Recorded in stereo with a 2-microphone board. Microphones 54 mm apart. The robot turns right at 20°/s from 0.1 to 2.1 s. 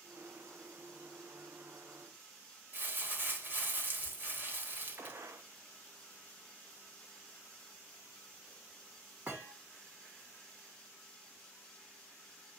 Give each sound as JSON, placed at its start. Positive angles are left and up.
{"t": 2.7, "sound": "crumpling", "side_deg": -35, "distance_m": 1.1}
{"t": 5.0, "sound": "a gunshot", "side_deg": -60, "distance_m": 0.7}
{"t": 9.3, "sound": "a thud", "side_deg": -35, "distance_m": 1.9}